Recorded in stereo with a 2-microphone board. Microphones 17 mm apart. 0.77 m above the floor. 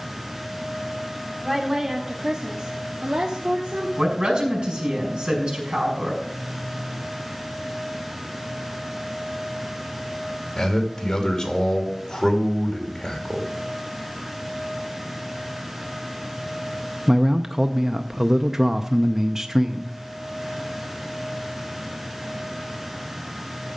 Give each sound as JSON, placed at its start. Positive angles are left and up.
{"t": 1.4, "sound": "a woman speaking", "side_deg": -15, "distance_m": 1.8}
{"t": 4.0, "sound": "a woman speaking", "side_deg": -70, "distance_m": 5.5}
{"t": 10.6, "sound": "a man speaking", "side_deg": 35, "distance_m": 2.5}
{"t": 17.1, "sound": "a man speaking", "side_deg": -25, "distance_m": 0.6}